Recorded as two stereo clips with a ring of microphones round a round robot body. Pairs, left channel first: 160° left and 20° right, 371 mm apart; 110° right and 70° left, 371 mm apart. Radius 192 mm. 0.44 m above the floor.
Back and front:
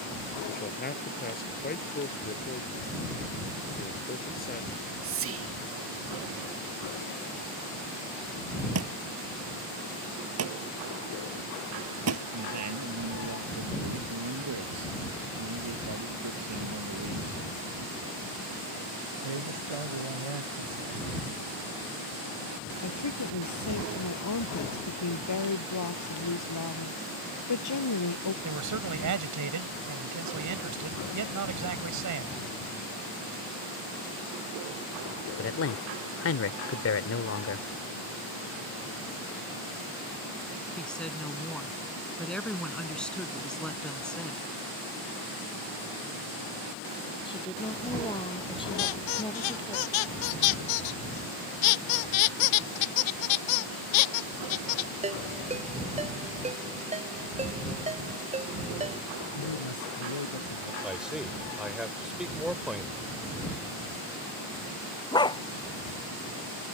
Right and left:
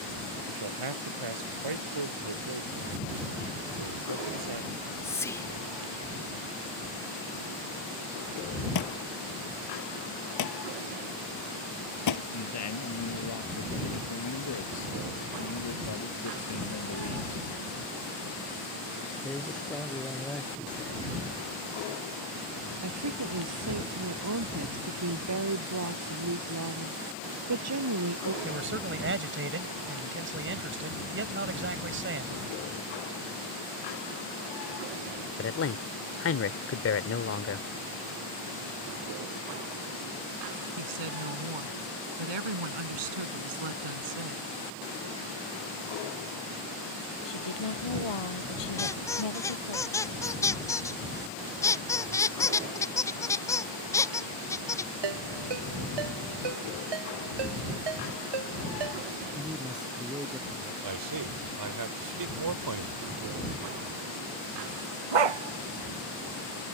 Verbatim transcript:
which will have to pass quite close to the filter for the perfect setting. See. And then you need to lock the ring brakes. You need to probably put sand on the reeds. Here's the starter on that. I frequently cite that my armpits became buried blocks of loose lava, but generally open. They were certainly agitated and intensely interested, yet not exactly sand. But at length, Heinrich could bear it no longer. He said no more, but everyone understood what was left unsaid. She did not know why, but she never did that. I see. I have to speak more plainly.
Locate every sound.
0.5 s a man speaking: 90° left
4.7 s whispering: 35° right
8.8 s a thud: 70° right
12.3 s a man speaking: 70° right
19.2 s a man speaking: 25° right
22.8 s a woman speaking: 115° left
28.4 s a man speaking: 10° left
35.4 s a man speaking: 160° right
40.8 s a woman speaking: 70° left
47.2 s a woman speaking: 125° right
48.8 s a squeak: 165° left
55.0 s a ringtone: 50° left
59.3 s a man speaking: 145° left
60.8 s a man speaking: 65° left
65.1 s a dog barking: 80° left